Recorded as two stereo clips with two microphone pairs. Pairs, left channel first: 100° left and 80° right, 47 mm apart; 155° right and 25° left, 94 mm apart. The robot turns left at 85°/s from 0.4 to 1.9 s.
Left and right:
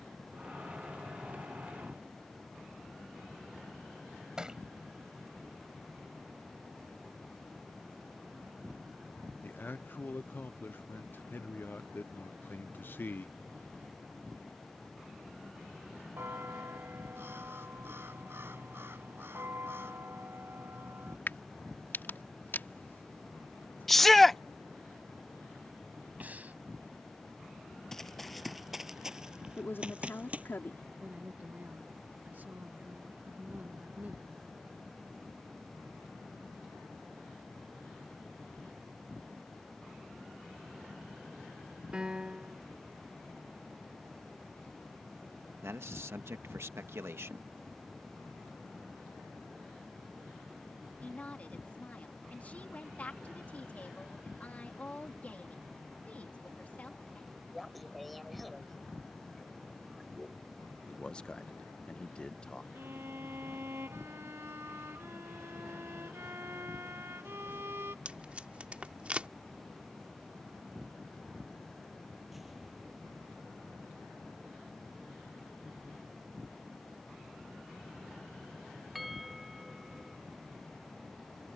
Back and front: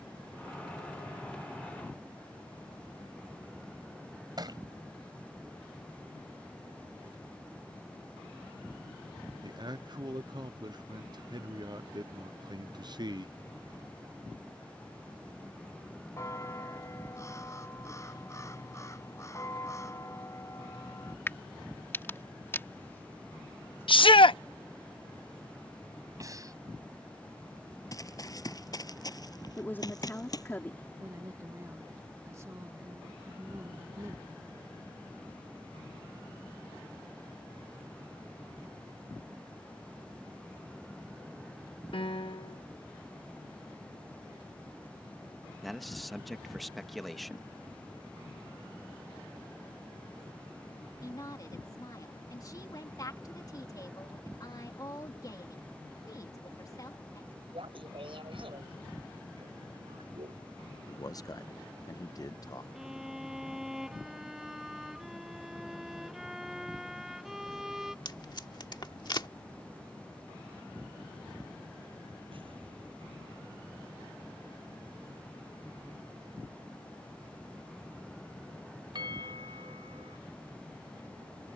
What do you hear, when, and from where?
4.4 s a thud: 10° right
9.4 s a man speaking: 60° left
16.2 s a bell: 105° right
21.3 s a crack: 140° left
23.9 s a shout: 175° right
26.2 s breathing: 25° right
27.9 s running footsteps: straight behind; by 30.6 s 125° right
29.6 s a woman speaking: 135° left
31.0 s a woman speaking: 35° right
41.9 s a piano: 150° right
45.6 s a man speaking: 65° right
51.0 s a woman speaking: 155° left
57.5 s laughter: 10° left
60.9 s a man speaking: 165° left
62.7 s a violin: 60° right
68.0 s tape being pulled: 135° right
72.3 s an explosion: 5° left
79.0 s a bell: 5° left